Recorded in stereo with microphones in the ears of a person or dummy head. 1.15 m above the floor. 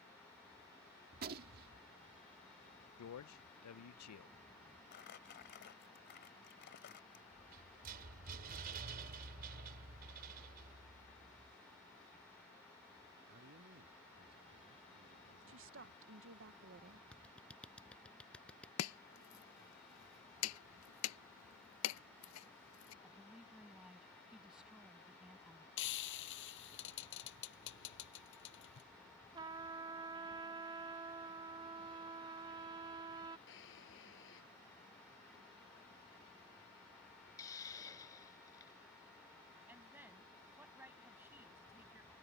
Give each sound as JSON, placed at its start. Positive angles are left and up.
{"t": 1.1, "sound": "a gunshot", "side_deg": -55}
{"t": 3.0, "sound": "a man speaking", "side_deg": 85}
{"t": 4.9, "sound": "crumpling", "side_deg": 55}
{"t": 7.3, "sound": "a rattle", "side_deg": -50}
{"t": 13.3, "sound": "a man speaking", "side_deg": -45}
{"t": 15.5, "sound": "a woman speaking", "side_deg": -55}
{"t": 17.1, "sound": "a clap", "side_deg": 5}
{"t": 18.8, "sound": "chopping", "side_deg": 75}
{"t": 23.0, "sound": "a woman speaking", "side_deg": -5}
{"t": 25.8, "sound": "frying", "side_deg": 60}
{"t": 29.4, "sound": "a trumpet", "side_deg": -25}
{"t": 33.5, "sound": "a drawer", "side_deg": 65}
{"t": 37.4, "sound": "a hiss", "side_deg": 15}
{"t": 39.7, "sound": "a woman speaking", "side_deg": -10}